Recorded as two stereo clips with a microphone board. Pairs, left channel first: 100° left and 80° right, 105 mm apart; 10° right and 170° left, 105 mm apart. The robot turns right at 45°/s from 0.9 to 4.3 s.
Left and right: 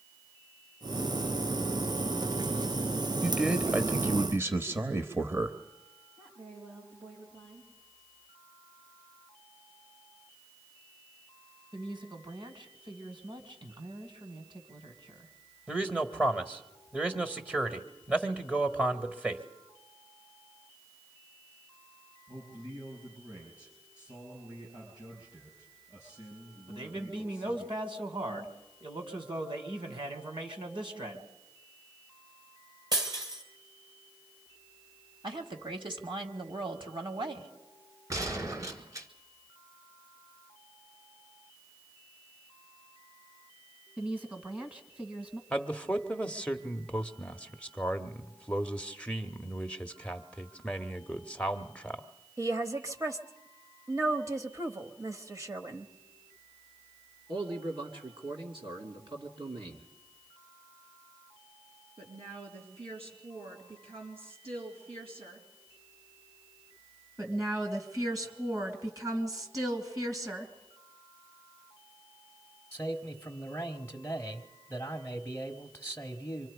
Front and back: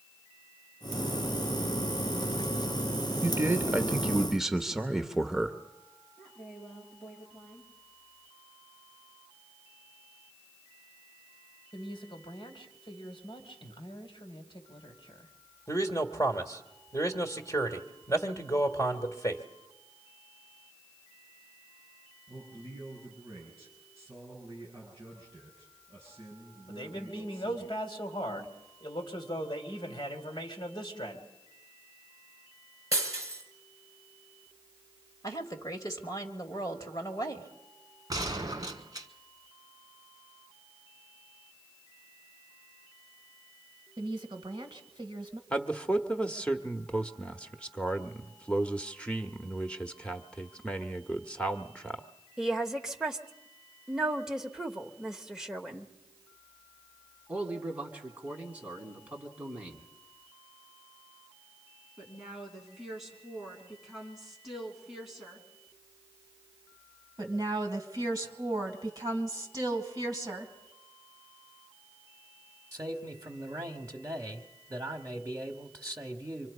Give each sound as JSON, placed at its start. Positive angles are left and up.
{"t": 3.2, "sound": "a man speaking", "azimuth_deg": -155, "distance_m": 0.9}
{"t": 6.2, "sound": "a woman speaking", "azimuth_deg": -100, "distance_m": 8.5}
{"t": 11.7, "sound": "a woman speaking", "azimuth_deg": -45, "distance_m": 2.0}
{"t": 15.7, "sound": "a man speaking", "azimuth_deg": -25, "distance_m": 1.6}
{"t": 22.3, "sound": "a man speaking", "azimuth_deg": -130, "distance_m": 5.0}
{"t": 26.7, "sound": "a man speaking", "azimuth_deg": -50, "distance_m": 2.5}
{"t": 32.9, "sound": "breaking glass", "azimuth_deg": -130, "distance_m": 3.0}
{"t": 35.2, "sound": "a woman speaking", "azimuth_deg": -60, "distance_m": 2.0}
{"t": 38.1, "sound": "a gunshot", "azimuth_deg": -135, "distance_m": 1.5}
{"t": 44.0, "sound": "a woman speaking", "azimuth_deg": -155, "distance_m": 1.9}
{"t": 45.5, "sound": "a man speaking", "azimuth_deg": 50, "distance_m": 0.9}
{"t": 52.4, "sound": "a woman speaking", "azimuth_deg": -110, "distance_m": 1.3}
{"t": 57.3, "sound": "a man speaking", "azimuth_deg": -115, "distance_m": 3.0}
{"t": 62.0, "sound": "a woman speaking", "azimuth_deg": -105, "distance_m": 5.0}
{"t": 67.2, "sound": "a woman speaking", "azimuth_deg": -135, "distance_m": 3.0}
{"t": 72.7, "sound": "a man speaking", "azimuth_deg": 150, "distance_m": 1.1}